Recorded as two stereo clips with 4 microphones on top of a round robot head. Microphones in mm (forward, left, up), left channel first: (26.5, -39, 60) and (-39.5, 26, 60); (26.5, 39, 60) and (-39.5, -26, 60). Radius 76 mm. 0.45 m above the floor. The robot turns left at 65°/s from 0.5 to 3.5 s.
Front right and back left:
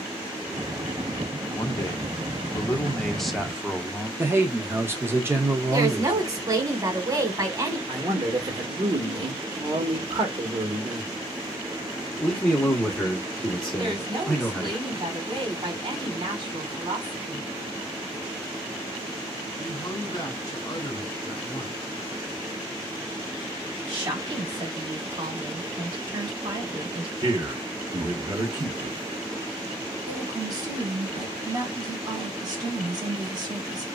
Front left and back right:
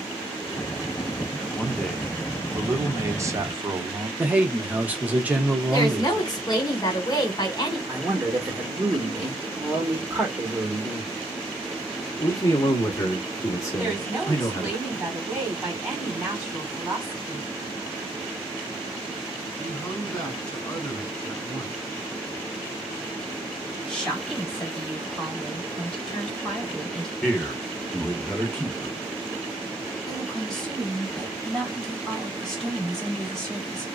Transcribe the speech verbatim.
One day, the little maid sat for a long... The Hayden house was a general laundry. There's no explaining that away by any... I wondered if it had ruined me, or only partly ruined me. Leave me alone with her, he would say. There's no explaining that away by any natural philosophy. He hung back to utter it at once. Shocking, said the youth calmly, and turned quietly into... Here, you had better keep it. It will come soon, but not until all of the strings under the surface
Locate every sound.
1.5 s a man speaking: 20° right, 0.8 m; by 4.1 s 150° right, 0.8 m
4.2 s a man speaking: 170° left, 0.9 m
5.7 s a woman speaking: 90° left, 1.5 m
7.9 s a man speaking: 150° left, 1.2 m
12.2 s a man speaking: 35° left, 1.4 m
13.8 s a woman speaking: 145° left, 1.8 m
19.6 s a man speaking: 25° right, 1.4 m
23.9 s a woman speaking: 125° left, 1.6 m
27.2 s a man speaking: 125° left, 1.6 m
30.1 s a woman speaking: 125° left, 1.7 m